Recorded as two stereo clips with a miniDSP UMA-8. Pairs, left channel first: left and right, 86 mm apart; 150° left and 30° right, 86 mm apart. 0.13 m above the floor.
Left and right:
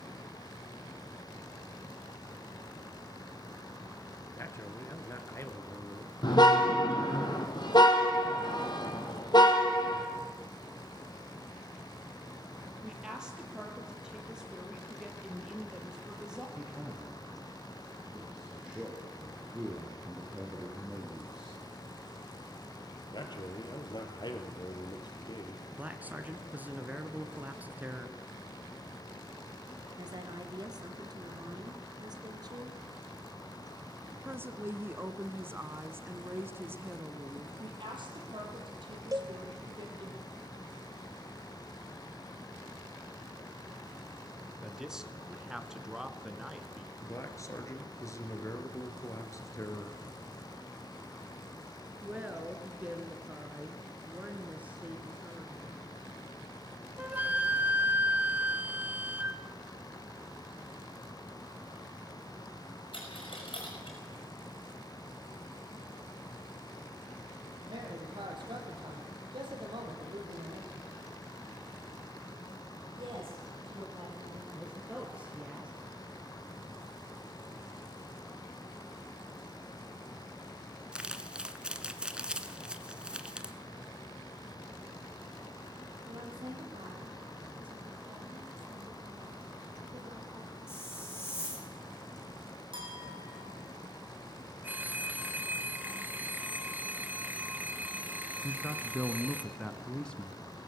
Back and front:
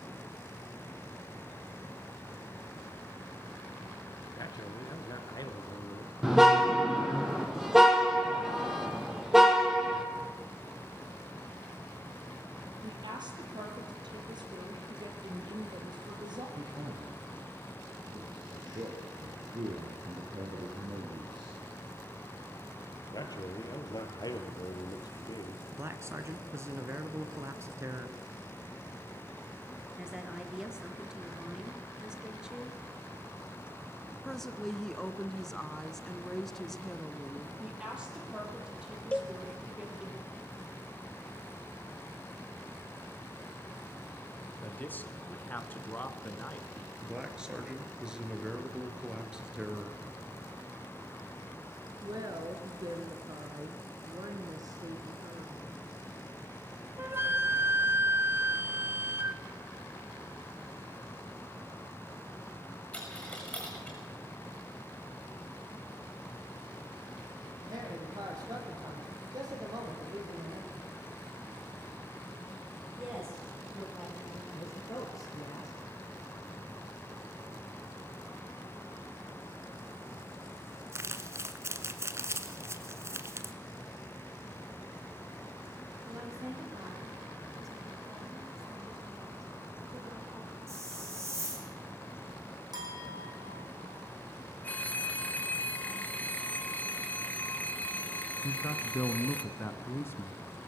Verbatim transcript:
Black Sergeant was in a veritable collapse of terror. Has that idea something to your mind, Miss Picture? Presently he opened his eyes and raised his head a little. He asked the purpose to take his spirit to get the Odysseus would have to drop the knife. Black Sergeant was in a veritable collapse of terror. Well, began the cry, one must sleep behind. Mary, the car struck the tunnel, just at the moment of losing the engine. Yes, looked like it was the boats, yes. You've got to go and look at that policeman.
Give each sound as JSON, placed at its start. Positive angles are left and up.
{"t": 4.4, "sound": "a man speaking", "azimuth_deg": 135, "distance_m": 1.5}
{"t": 6.2, "sound": "a car horn", "azimuth_deg": 55, "distance_m": 2.0}
{"t": 12.8, "sound": "a woman speaking", "azimuth_deg": -10, "distance_m": 4.0}
{"t": 16.6, "sound": "a man speaking", "azimuth_deg": -15, "distance_m": 3.5}
{"t": 23.1, "sound": "a man speaking", "azimuth_deg": 115, "distance_m": 2.5}
{"t": 25.7, "sound": "a man speaking", "azimuth_deg": -35, "distance_m": 1.5}
{"t": 30.0, "sound": "a woman speaking", "azimuth_deg": -110, "distance_m": 2.0}
{"t": 34.2, "sound": "a woman speaking", "azimuth_deg": -125, "distance_m": 1.2}
{"t": 37.6, "sound": "a woman speaking", "azimuth_deg": -110, "distance_m": 5.0}
{"t": 39.1, "sound": "a cowbell", "azimuth_deg": -135, "distance_m": 1.3}
{"t": 44.6, "sound": "a man speaking", "azimuth_deg": -165, "distance_m": 1.2}
{"t": 47.0, "sound": "a man speaking", "azimuth_deg": 50, "distance_m": 2.0}
{"t": 52.0, "sound": "a woman speaking", "azimuth_deg": -25, "distance_m": 1.7}
{"t": 57.0, "sound": "a flute", "azimuth_deg": -45, "distance_m": 1.4}
{"t": 62.9, "sound": "a dropped coin", "azimuth_deg": 70, "distance_m": 5.5}
{"t": 67.7, "sound": "a man speaking", "azimuth_deg": -70, "distance_m": 5.5}
{"t": 73.0, "sound": "a woman speaking", "azimuth_deg": -90, "distance_m": 9.5}
{"t": 74.5, "sound": "a man speaking", "azimuth_deg": -170, "distance_m": 3.0}
{"t": 80.9, "sound": "crumpling", "azimuth_deg": -20, "distance_m": 1.2}
{"t": 86.1, "sound": "a woman speaking", "azimuth_deg": -80, "distance_m": 5.5}
{"t": 90.7, "sound": "a hiss", "azimuth_deg": 25, "distance_m": 4.5}
{"t": 92.7, "sound": "a clink", "azimuth_deg": -70, "distance_m": 6.0}
{"t": 94.6, "sound": "a phone ringing", "azimuth_deg": -150, "distance_m": 1.1}
{"t": 98.4, "sound": "a man speaking", "azimuth_deg": 155, "distance_m": 1.1}